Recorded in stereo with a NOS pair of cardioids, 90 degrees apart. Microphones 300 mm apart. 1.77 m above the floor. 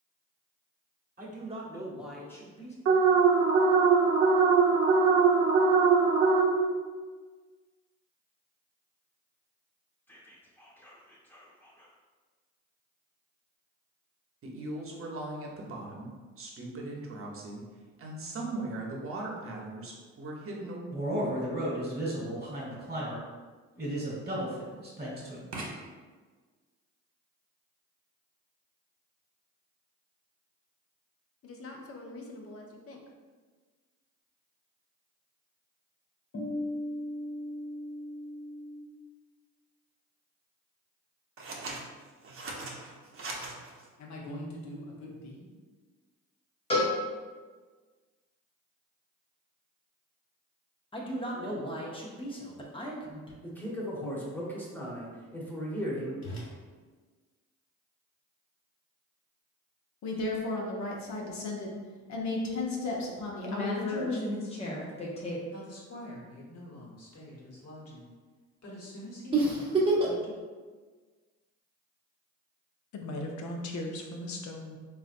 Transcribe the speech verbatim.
I do not know why it should be. The eels were lying at the bottom, stupid and drowsy, and somewhere the water adders were hidden. Moreover, the road is visible behind the climber. It is of double thickness thanks to Am I going to do a good deed? I do not know why it should be so, but I am complete. The kick of a horse broke his thigh, and for a year he would. We therefore on the right side descended, and made ten steps upon the, the outer man verge. Turned in his chair at the big table. Now the squire need no longer stay at his lodging, but as soon as he found it might have drawn tears from a stone.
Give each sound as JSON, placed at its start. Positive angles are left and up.
{"t": 1.2, "sound": "a man speaking", "azimuth_deg": -30, "distance_m": 1.1}
{"t": 2.9, "sound": "an alarm", "azimuth_deg": -50, "distance_m": 0.7}
{"t": 10.1, "sound": "whispering", "azimuth_deg": 5, "distance_m": 1.0}
{"t": 14.4, "sound": "a woman speaking", "azimuth_deg": -45, "distance_m": 0.9}
{"t": 20.9, "sound": "a man speaking", "azimuth_deg": -30, "distance_m": 1.4}
{"t": 25.5, "sound": "writing", "azimuth_deg": -60, "distance_m": 0.9}
{"t": 31.4, "sound": "a woman speaking", "azimuth_deg": 50, "distance_m": 0.7}
{"t": 36.3, "sound": "a guitar", "azimuth_deg": 50, "distance_m": 1.4}
{"t": 41.4, "sound": "scissors", "azimuth_deg": -45, "distance_m": 0.7}
{"t": 44.0, "sound": "a man speaking", "azimuth_deg": 65, "distance_m": 0.9}
{"t": 46.7, "sound": "a cowbell", "azimuth_deg": 20, "distance_m": 0.9}
{"t": 50.9, "sound": "a man speaking", "azimuth_deg": 20, "distance_m": 0.7}
{"t": 53.4, "sound": "a man speaking", "azimuth_deg": 5, "distance_m": 1.1}
{"t": 56.2, "sound": "a whoosh", "azimuth_deg": 45, "distance_m": 1.5}
{"t": 60.0, "sound": "a woman speaking", "azimuth_deg": 65, "distance_m": 0.8}
{"t": 63.5, "sound": "a woman speaking", "azimuth_deg": 20, "distance_m": 0.5}
{"t": 65.5, "sound": "a woman speaking", "azimuth_deg": 55, "distance_m": 1.3}
{"t": 69.3, "sound": "a giggle", "azimuth_deg": -15, "distance_m": 0.8}
{"t": 72.9, "sound": "a woman speaking", "azimuth_deg": 70, "distance_m": 0.6}